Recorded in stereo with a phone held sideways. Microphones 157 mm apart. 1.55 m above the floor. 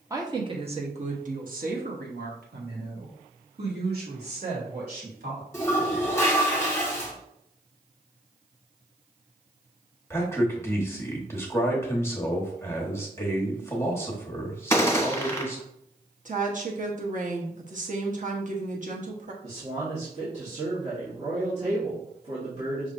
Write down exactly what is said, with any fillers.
I think it is a good deal safer, remarked Amino, who usually said what she thought. Patrick Deasy described himself as a philosopher. Tad shook out the rein, at the same time giving a gentle press. The swan is fit to serve at a royal table, for the bird is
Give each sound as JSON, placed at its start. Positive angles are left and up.
{"t": 0.1, "sound": "a woman speaking", "side_deg": -20, "distance_m": 1.0}
{"t": 5.5, "sound": "a toilet flushing", "side_deg": 15, "distance_m": 1.2}
{"t": 10.1, "sound": "a man speaking", "side_deg": 15, "distance_m": 1.2}
{"t": 14.7, "sound": "a gunshot", "side_deg": 15, "distance_m": 1.0}
{"t": 16.2, "sound": "a woman speaking", "side_deg": -50, "distance_m": 1.1}
{"t": 19.4, "sound": "a man speaking", "side_deg": -40, "distance_m": 1.4}